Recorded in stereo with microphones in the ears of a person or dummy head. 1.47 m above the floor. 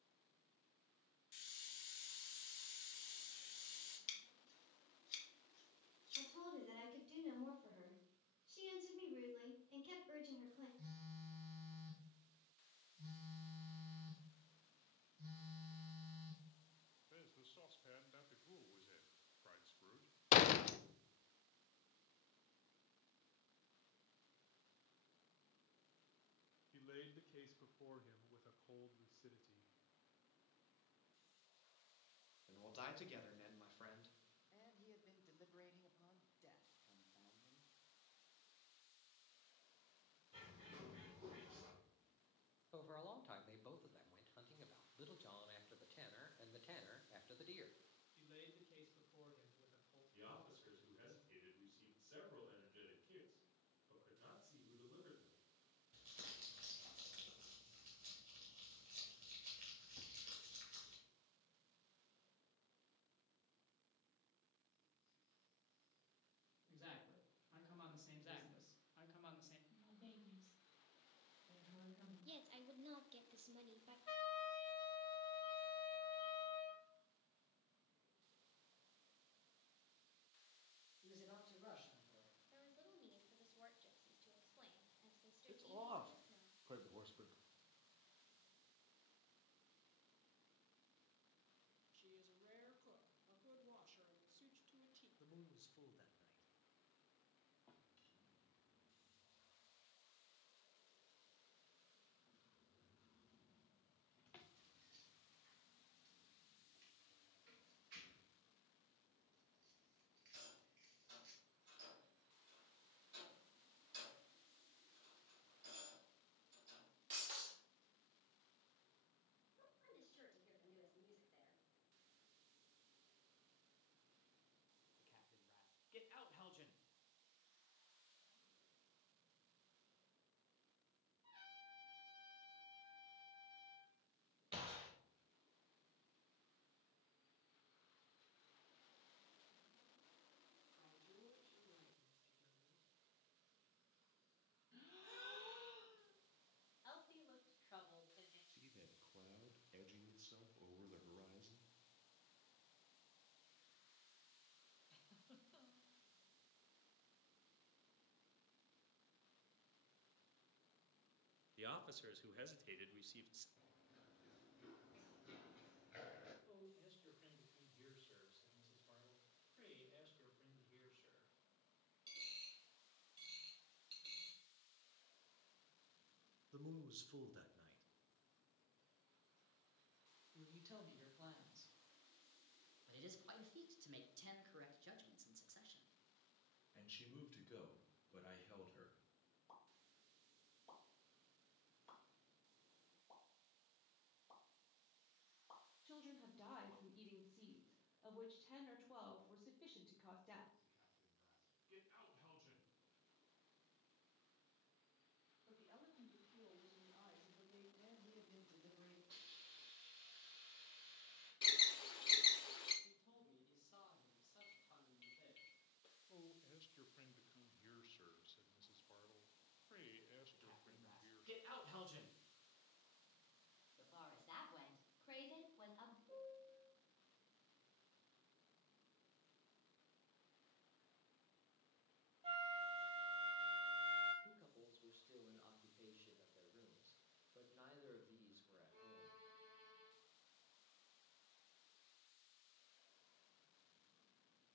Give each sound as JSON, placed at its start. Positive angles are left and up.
{"t": 1.3, "sound": "a hiss", "side_deg": 45, "distance_m": 1.2}
{"t": 4.1, "sound": "scissors", "side_deg": 45, "distance_m": 1.8}
{"t": 6.2, "sound": "a woman speaking", "side_deg": -35, "distance_m": 3.0}
{"t": 10.8, "sound": "a phone buzzing", "side_deg": -50, "distance_m": 1.0}
{"t": 17.1, "sound": "a man speaking", "side_deg": 25, "distance_m": 0.7}
{"t": 20.3, "sound": "a door slam", "side_deg": 40, "distance_m": 0.5}
{"t": 26.7, "sound": "a man speaking", "side_deg": 80, "distance_m": 0.5}
{"t": 32.5, "sound": "a man speaking", "side_deg": 30, "distance_m": 1.5}
{"t": 34.5, "sound": "a man speaking", "side_deg": 15, "distance_m": 1.0}
{"t": 40.3, "sound": "a bird", "side_deg": -35, "distance_m": 2.0}
{"t": 42.7, "sound": "a man speaking", "side_deg": 10, "distance_m": 0.9}
{"t": 48.2, "sound": "a man speaking", "side_deg": 35, "distance_m": 1.6}
{"t": 50.1, "sound": "a man speaking", "side_deg": -60, "distance_m": 4.0}
{"t": 55.9, "sound": "crumpling", "side_deg": -40, "distance_m": 1.6}
{"t": 60.0, "sound": "a thud", "side_deg": 25, "distance_m": 1.2}
{"t": 66.7, "sound": "a woman speaking", "side_deg": -20, "distance_m": 3.0}
{"t": 68.1, "sound": "a woman speaking", "side_deg": 40, "distance_m": 1.5}
{"t": 69.7, "sound": "a woman speaking", "side_deg": 0, "distance_m": 4.5}
{"t": 72.2, "sound": "a woman speaking", "side_deg": -35, "distance_m": 0.7}
{"t": 74.1, "sound": "a trumpet", "side_deg": 25, "distance_m": 2.0}
{"t": 81.0, "sound": "a man speaking", "side_deg": 0, "distance_m": 3.5}
{"t": 82.5, "sound": "a woman speaking", "side_deg": -10, "distance_m": 1.6}
{"t": 85.5, "sound": "a man speaking", "side_deg": -25, "distance_m": 0.6}
{"t": 91.9, "sound": "a woman speaking", "side_deg": -40, "distance_m": 0.7}
{"t": 95.2, "sound": "a man speaking", "side_deg": 60, "distance_m": 0.8}
{"t": 97.7, "sound": "a drawer", "side_deg": 10, "distance_m": 0.8}
{"t": 104.6, "sound": "keys jangling", "side_deg": -55, "distance_m": 1.1}
{"t": 110.3, "sound": "a rattle", "side_deg": -65, "distance_m": 3.5}
{"t": 117.1, "sound": "breaking glass", "side_deg": -40, "distance_m": 1.5}
{"t": 119.6, "sound": "a woman speaking", "side_deg": 35, "distance_m": 2.0}
{"t": 125.0, "sound": "a man speaking", "side_deg": 40, "distance_m": 1.0}
{"t": 131.2, "sound": "a trumpet", "side_deg": -25, "distance_m": 3.5}
{"t": 134.5, "sound": "a gunshot", "side_deg": -30, "distance_m": 1.3}
{"t": 140.8, "sound": "a woman speaking", "side_deg": -80, "distance_m": 3.5}
{"t": 144.7, "sound": "a gasp", "side_deg": -20, "distance_m": 2.0}
{"t": 146.8, "sound": "a woman speaking", "side_deg": 15, "distance_m": 1.7}
{"t": 148.5, "sound": "a man speaking", "side_deg": -45, "distance_m": 0.7}
{"t": 154.9, "sound": "a giggle", "side_deg": 5, "distance_m": 1.0}
{"t": 161.6, "sound": "a man speaking", "side_deg": -55, "distance_m": 0.6}
{"t": 163.6, "sound": "running footsteps", "side_deg": 0, "distance_m": 1.8}
{"t": 166.4, "sound": "a man speaking", "side_deg": 0, "distance_m": 5.0}
{"t": 172.1, "sound": "a dropped coin", "side_deg": -20, "distance_m": 1.0}
{"t": 176.5, "sound": "a man speaking", "side_deg": -75, "distance_m": 0.7}
{"t": 180.3, "sound": "a woman speaking", "side_deg": -15, "distance_m": 1.6}
{"t": 182.9, "sound": "a man speaking", "side_deg": -70, "distance_m": 1.2}
{"t": 186.7, "sound": "a man speaking", "side_deg": 15, "distance_m": 1.1}
{"t": 189.5, "sound": "a pop", "side_deg": 5, "distance_m": 2.5}
{"t": 195.8, "sound": "a woman speaking", "side_deg": 5, "distance_m": 1.1}
{"t": 200.6, "sound": "a man speaking", "side_deg": -85, "distance_m": 3.5}
{"t": 205.5, "sound": "a woman speaking", "side_deg": -30, "distance_m": 2.5}
{"t": 207.7, "sound": "a man speaking", "side_deg": -40, "distance_m": 4.5}
{"t": 209.1, "sound": "a hiss", "side_deg": -60, "distance_m": 3.0}
{"t": 211.4, "sound": "an alarm", "side_deg": 25, "distance_m": 0.6}
{"t": 212.8, "sound": "a man speaking", "side_deg": 40, "distance_m": 1.8}
{"t": 214.4, "sound": "a microwave", "side_deg": 30, "distance_m": 0.8}
{"t": 216.1, "sound": "a man speaking", "side_deg": 25, "distance_m": 0.7}
{"t": 220.3, "sound": "a man speaking", "side_deg": -75, "distance_m": 1.5}
{"t": 223.8, "sound": "a woman speaking", "side_deg": 25, "distance_m": 2.0}
{"t": 226.1, "sound": "a piano", "side_deg": -50, "distance_m": 2.5}
{"t": 232.2, "sound": "a flute", "side_deg": -35, "distance_m": 0.6}
{"t": 234.2, "sound": "a man speaking", "side_deg": -10, "distance_m": 1.3}
{"t": 238.7, "sound": "a violin", "side_deg": -45, "distance_m": 1.4}